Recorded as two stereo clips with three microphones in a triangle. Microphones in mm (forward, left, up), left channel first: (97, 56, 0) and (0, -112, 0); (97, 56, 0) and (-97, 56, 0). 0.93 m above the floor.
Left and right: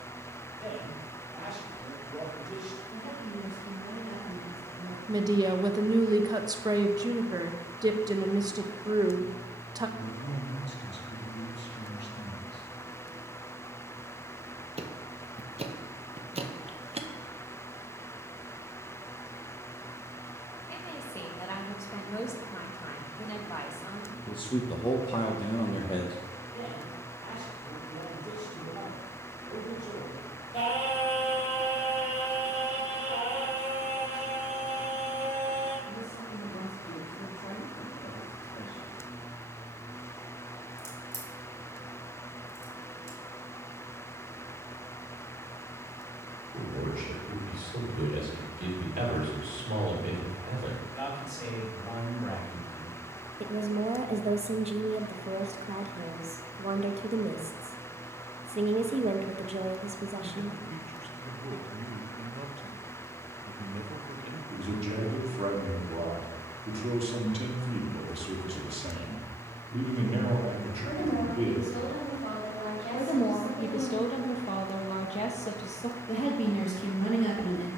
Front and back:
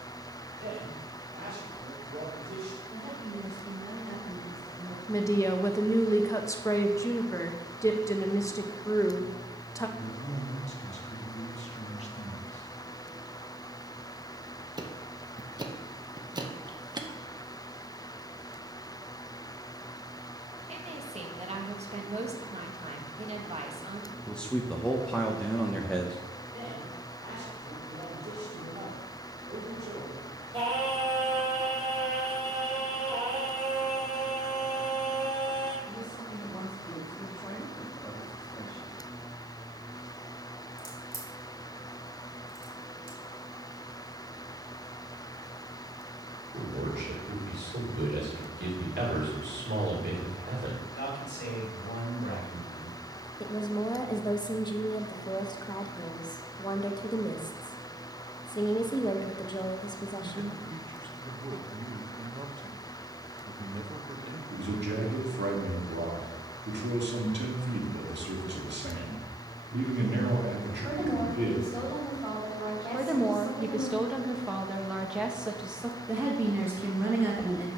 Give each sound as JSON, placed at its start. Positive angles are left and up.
{"t": 0.6, "sound": "a man speaking", "azimuth_deg": 150, "distance_m": 5.0}
{"t": 2.9, "sound": "a woman speaking", "azimuth_deg": 100, "distance_m": 3.0}
{"t": 5.1, "sound": "a woman speaking", "azimuth_deg": -60, "distance_m": 0.7}
{"t": 10.0, "sound": "a man speaking", "azimuth_deg": 50, "distance_m": 1.5}
{"t": 14.8, "sound": "ticking", "azimuth_deg": -135, "distance_m": 0.7}
{"t": 20.7, "sound": "a woman speaking", "azimuth_deg": 130, "distance_m": 1.4}
{"t": 24.3, "sound": "a man speaking", "azimuth_deg": 80, "distance_m": 0.8}
{"t": 26.5, "sound": "a man speaking", "azimuth_deg": 140, "distance_m": 3.5}
{"t": 30.5, "sound": "singing", "azimuth_deg": 120, "distance_m": 3.0}
{"t": 35.9, "sound": "a woman speaking", "azimuth_deg": 80, "distance_m": 1.4}
{"t": 40.8, "sound": "a crack", "azimuth_deg": -145, "distance_m": 2.0}
{"t": 46.5, "sound": "a man speaking", "azimuth_deg": -160, "distance_m": 3.0}
{"t": 51.0, "sound": "a man speaking", "azimuth_deg": -15, "distance_m": 2.0}
{"t": 53.4, "sound": "a woman speaking", "azimuth_deg": -65, "distance_m": 0.9}
{"t": 60.2, "sound": "a man speaking", "azimuth_deg": -135, "distance_m": 0.9}
{"t": 64.5, "sound": "a man speaking", "azimuth_deg": -175, "distance_m": 1.9}
{"t": 70.8, "sound": "a woman speaking", "azimuth_deg": 105, "distance_m": 4.5}
{"t": 72.9, "sound": "a woman speaking", "azimuth_deg": 95, "distance_m": 1.2}
{"t": 76.1, "sound": "a woman speaking", "azimuth_deg": 100, "distance_m": 1.2}